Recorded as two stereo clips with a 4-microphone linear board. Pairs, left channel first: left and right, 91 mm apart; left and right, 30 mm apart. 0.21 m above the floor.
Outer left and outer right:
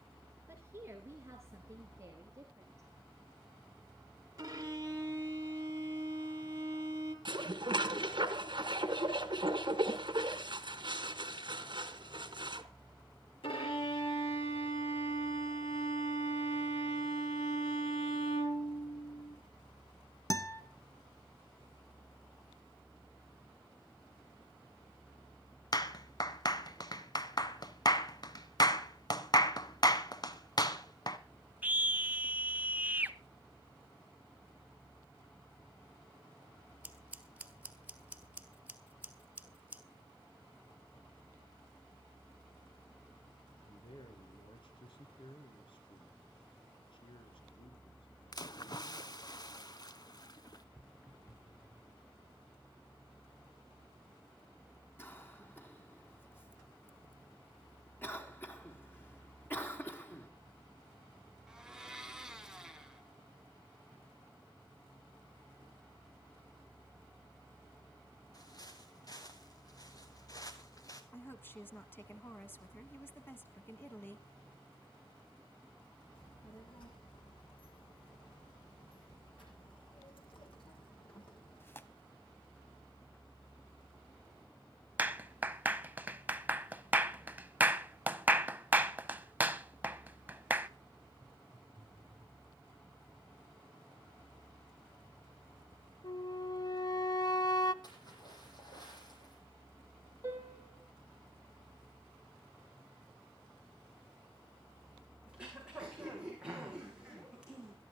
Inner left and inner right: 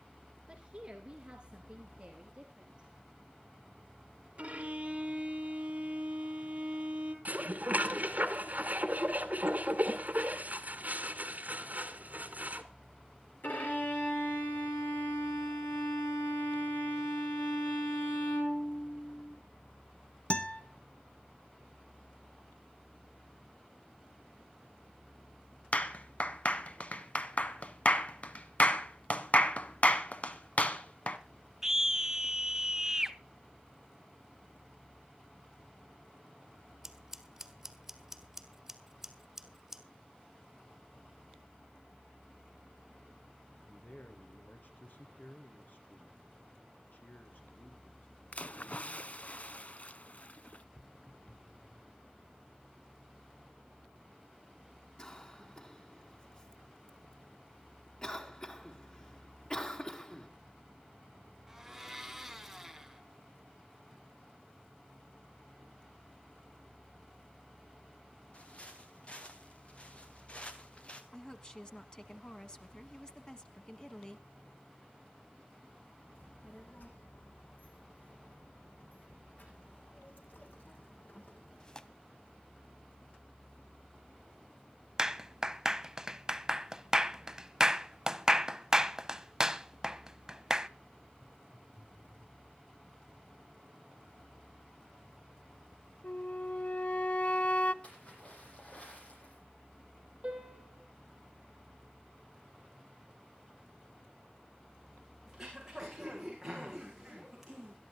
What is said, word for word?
But here we have something very different. I hope she has not taken Horace with her. He was the best cook in Italy.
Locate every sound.
0.5 s a woman speaking: 25° right (ahead or behind), 2.5 m; by 2.9 s 35° right (ahead or behind), 4 m
4.4 s a violin: 40° right (ahead or behind), 2.5 m
7.2 s dishes clattering: 60° right (ahead or behind), 1.6 m
13.4 s a violin: 70° left (ahead or behind), 3.5 m
20.3 s a guitar: 35° left (ahead or behind), 1.3 m
25.7 s a clap: 45° left (ahead or behind), 1.2 m
31.6 s a scream: 20° right (ahead or behind), 1.0 m
36.8 s scissors: 15° right (ahead or behind), 1.3 m
43.7 s a man speaking: 65° left (ahead or behind), 3.5 m
48.3 s a splash: 50° left (ahead or behind), 0.7 m
50.8 s footsteps: centre (ahead or behind), 1.3 m; by 51.8 s 50° left (ahead or behind), 1.5 m
55.0 s a cough: 25° left (ahead or behind), 2.5 m
61.5 s a blender: 10° right (ahead or behind), 1.5 m
68.3 s footsteps: 45° left (ahead or behind), 4 m; by 71.0 s 40° left (ahead or behind), 1.9 m
71.1 s a woman speaking: 25° left (ahead or behind), 1.4 m
76.2 s a child speaking: 70° left (ahead or behind), 6 m
81.6 s tearing paper: 25° left (ahead or behind), 0.8 m
85.0 s a clap: 20° right (ahead or behind), 0.7 m
91.2 s footsteps: 40° right (ahead or behind), 5.5 m; by 92.3 s 50° right (ahead or behind), 4.5 m
96.0 s a flute: 50° left (ahead or behind), 0.6 m
97.8 s a splash: 45° left (ahead or behind), 9.5 m
100.2 s a piano: 30° right (ahead or behind), 3 m
105.3 s throat clearing: 10° right (ahead or behind), 6 m